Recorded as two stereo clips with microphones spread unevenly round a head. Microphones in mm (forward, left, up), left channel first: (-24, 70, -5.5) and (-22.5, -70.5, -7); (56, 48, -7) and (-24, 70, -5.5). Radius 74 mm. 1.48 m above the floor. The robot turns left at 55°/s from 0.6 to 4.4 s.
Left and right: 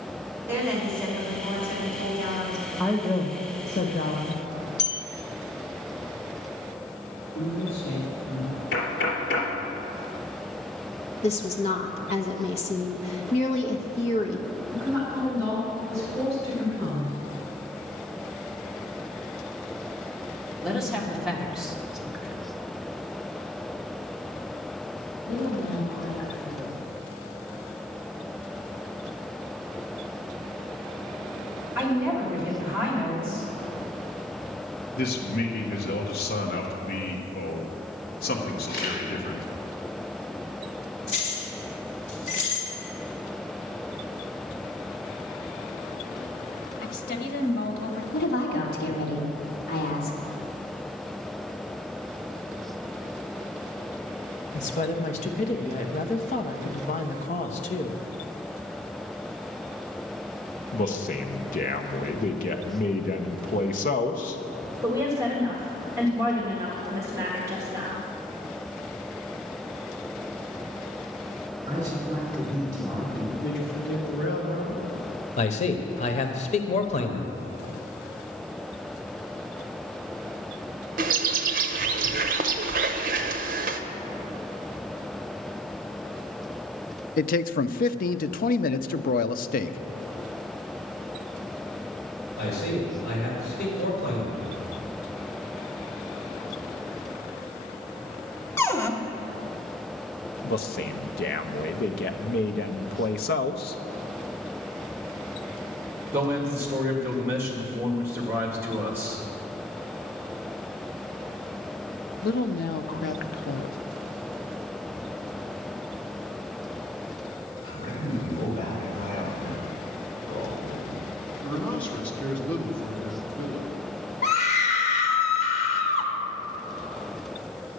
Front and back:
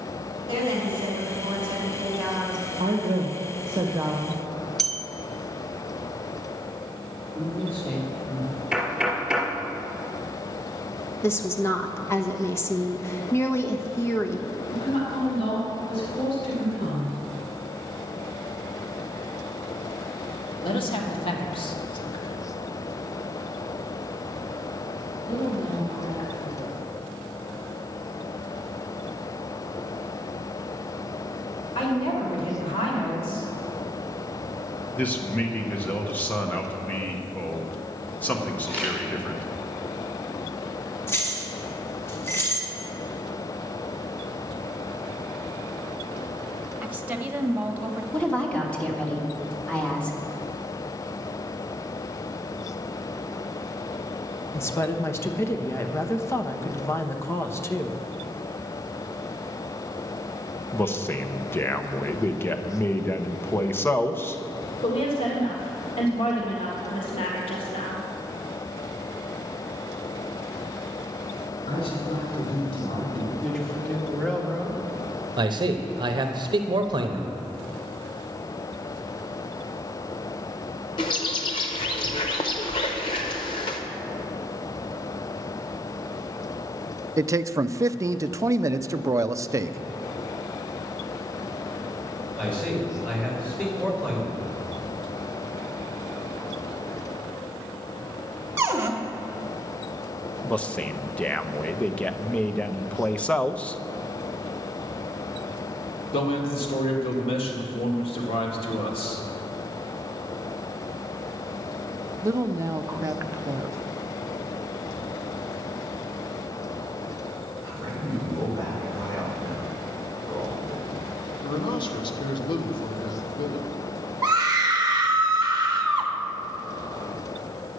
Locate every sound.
0.5 s a woman speaking: 165° right, 5.5 m; by 2.7 s 80° left, 5.5 m
2.8 s a woman speaking: 175° left, 1.6 m; by 4.4 s 85° left, 1.6 m
4.8 s a bell: 70° left, 1.3 m
7.3 s a man speaking: 50° left, 4 m
8.7 s knocking: 80° left, 3.5 m
11.2 s a woman speaking: 40° left, 1.3 m
14.7 s a woman speaking: 20° right, 5.5 m
20.6 s a man speaking: straight ahead, 1.6 m
25.2 s a woman speaking: 25° left, 6 m
31.8 s a woman speaking: 10° right, 4 m
35.0 s a man speaking: 55° left, 1.2 m
38.7 s a camera shutter: 55° left, 5.5 m
41.1 s keys jangling: 45° left, 2.5 m
46.8 s a woman speaking: 95° left, 1.5 m
48.1 s a woman speaking: 60° left, 2.5 m
54.5 s a woman speaking: 45° left, 1.1 m
60.7 s a man speaking: 50° left, 1.0 m
64.8 s a woman speaking: 20° right, 1.7 m
71.7 s a man speaking: 25° right, 4 m
73.4 s a man speaking: 65° left, 2 m
75.4 s a man speaking: 130° left, 0.8 m
81.0 s a bird: 60° right, 0.7 m
87.2 s a man speaking: 110° left, 0.5 m
92.4 s a man speaking: 60° left, 5 m
98.6 s a cupboard door: 145° left, 1.1 m
100.4 s a man speaking: 60° left, 0.7 m
106.1 s a man speaking: 15° right, 2.0 m
112.2 s a woman speaking: 110° left, 0.6 m
117.6 s a man speaking: 30° left, 5.5 m
121.4 s a man speaking: 10° left, 1.2 m
124.2 s a scream: 105° left, 1.0 m